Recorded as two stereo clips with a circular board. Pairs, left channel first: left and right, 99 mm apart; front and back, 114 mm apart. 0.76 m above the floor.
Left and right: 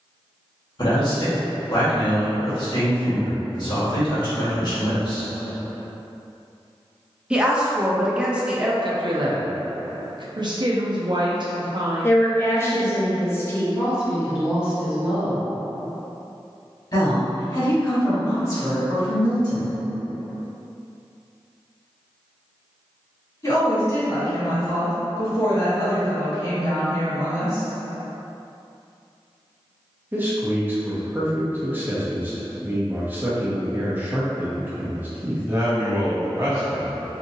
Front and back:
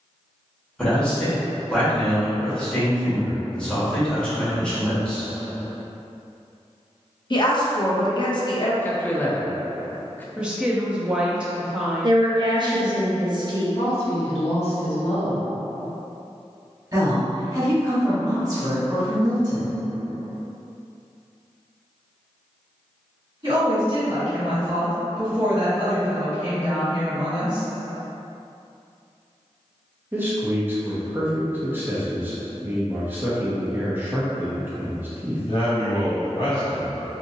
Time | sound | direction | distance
0.8 | a man speaking | 80° left | 1.5 m
7.3 | a woman speaking | 10° right | 0.7 m
8.8 | a man speaking | 70° right | 0.6 m
10.4 | a woman speaking | 105° right | 0.6 m
12.0 | a woman speaking | 145° left | 0.7 m
13.8 | a woman speaking | 10° right | 1.1 m
16.9 | a woman speaking | 130° left | 1.9 m
23.4 | a woman speaking | 135° left | 1.8 m
30.1 | a man speaking | 135° right | 0.8 m
35.5 | a man speaking | 30° right | 1.5 m